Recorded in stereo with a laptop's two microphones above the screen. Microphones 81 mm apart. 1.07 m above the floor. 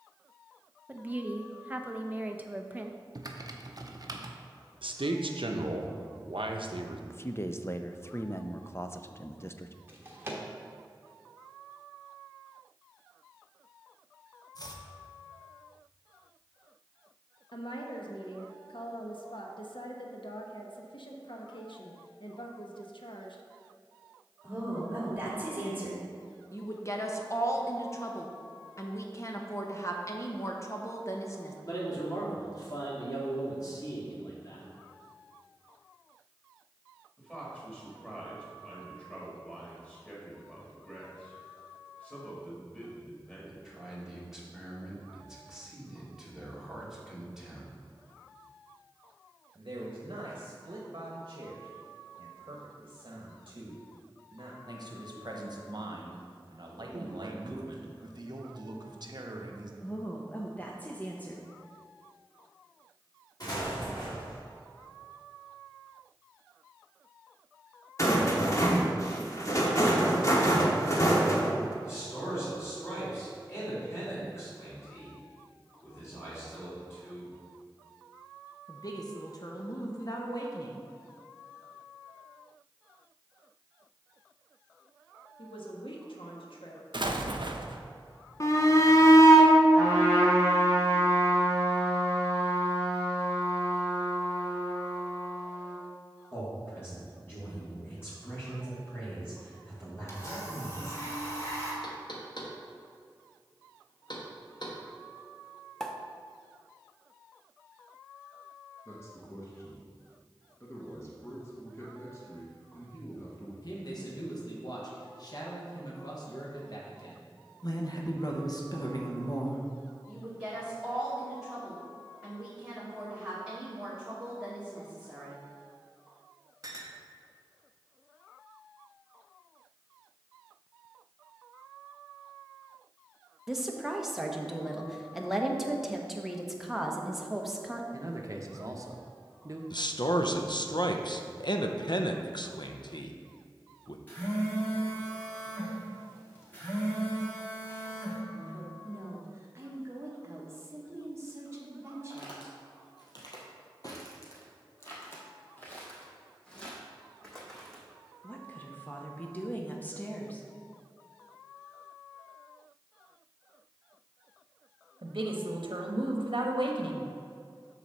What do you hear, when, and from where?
0.9 s a woman speaking: 20° right (ahead or behind), 0.7 m
3.1 s typing on a keyboard: 45° right (ahead or behind), 0.6 m
4.8 s a man speaking: 75° right (ahead or behind), 0.7 m
7.1 s a man speaking: 30° left (ahead or behind), 0.5 m
9.9 s a drawer: 25° right (ahead or behind), 1.3 m
14.6 s chopping: 45° left (ahead or behind), 0.6 m
17.5 s a woman speaking: 70° left (ahead or behind), 0.8 m
24.4 s a woman speaking: 25° right (ahead or behind), 3 m
26.5 s a woman speaking: 35° left (ahead or behind), 1.0 m
31.6 s a man speaking: 45° left (ahead or behind), 2.5 m
37.2 s a man speaking: 15° left (ahead or behind), 1.7 m
43.5 s a man speaking: 5° right (ahead or behind), 2.5 m
49.5 s a man speaking: 60° right (ahead or behind), 1.2 m
54.7 s a man speaking: 50° right (ahead or behind), 1.0 m
56.9 s a man speaking: 55° right (ahead or behind), 1.0 m
59.8 s a woman speaking: 20° left (ahead or behind), 0.7 m
63.4 s an explosion: 50° left (ahead or behind), 2.5 m
68.0 s a rattle: 35° left (ahead or behind), 1.2 m
71.8 s a man speaking: 35° left (ahead or behind), 3 m
78.7 s a woman speaking: 45° left (ahead or behind), 0.8 m
85.4 s a man speaking: 80° left, 1.3 m
86.9 s an explosion: 65° right (ahead or behind), 0.5 m
88.4 s a shout: 40° left (ahead or behind), 0.9 m
89.7 s a trumpet: 30° left (ahead or behind), 3 m
96.3 s a man speaking: 25° left (ahead or behind), 2.5 m
100.1 s a blender: 35° left (ahead or behind), 1.2 m
101.8 s knocking: 60° left (ahead or behind), 1.1 m
105.8 s a pop: 5° left (ahead or behind), 0.7 m
108.8 s a man speaking: 35° left (ahead or behind), 1.0 m
113.6 s a man speaking: 50° left (ahead or behind), 1.2 m
117.6 s a man speaking: 50° left (ahead or behind), 0.9 m
120.1 s a woman speaking: 5° right (ahead or behind), 2 m
126.6 s a clink: 45° right (ahead or behind), 1.0 m
133.5 s a woman speaking: 5° right (ahead or behind), 1.1 m
137.9 s a man speaking: 40° right (ahead or behind), 0.6 m
139.7 s a man speaking: 60° left (ahead or behind), 0.6 m
144.1 s a phone buzzing: 20° left (ahead or behind), 2.5 m
148.3 s a woman speaking: 30° right (ahead or behind), 1.5 m
152.1 s footsteps: 60° left (ahead or behind), 2.0 m; by 157.8 s 5° left (ahead or behind), 3.5 m
158.2 s a woman speaking: 20° left (ahead or behind), 0.8 m
165.0 s a woman speaking: 70° right (ahead or behind), 1.2 m